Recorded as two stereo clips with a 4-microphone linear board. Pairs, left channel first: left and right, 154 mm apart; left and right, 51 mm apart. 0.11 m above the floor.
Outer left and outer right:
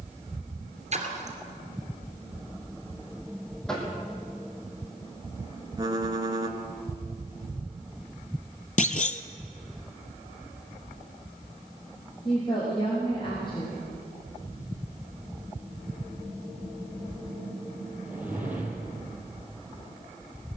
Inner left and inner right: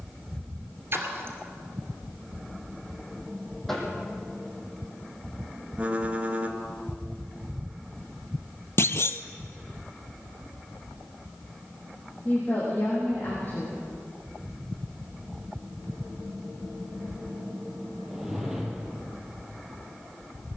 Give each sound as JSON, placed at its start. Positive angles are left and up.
{"t": 0.9, "sound": "a splash", "side_deg": -45, "distance_m": 2.0}
{"t": 3.7, "sound": "knocking", "side_deg": 5, "distance_m": 3.5}
{"t": 5.8, "sound": "typing on a keyboard", "side_deg": -25, "distance_m": 1.3}
{"t": 8.8, "sound": "a clunk", "side_deg": 55, "distance_m": 0.6}
{"t": 12.2, "sound": "a woman speaking", "side_deg": 30, "distance_m": 4.5}
{"t": 18.1, "sound": "a whoosh", "side_deg": -10, "distance_m": 3.0}